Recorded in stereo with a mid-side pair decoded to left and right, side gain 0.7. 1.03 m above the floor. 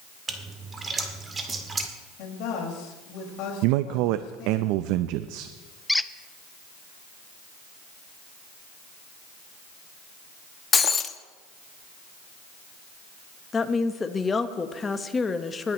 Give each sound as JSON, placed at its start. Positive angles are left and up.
{"t": 0.3, "sound": "a splash", "azimuth_deg": -20, "distance_m": 2.0}
{"t": 2.2, "sound": "a woman speaking", "azimuth_deg": 60, "distance_m": 5.0}
{"t": 3.6, "sound": "a man speaking", "azimuth_deg": -70, "distance_m": 0.5}
{"t": 5.9, "sound": "a squeak", "azimuth_deg": 5, "distance_m": 0.5}
{"t": 10.7, "sound": "breaking glass", "azimuth_deg": 25, "distance_m": 1.0}
{"t": 13.5, "sound": "a woman speaking", "azimuth_deg": 20, "distance_m": 1.2}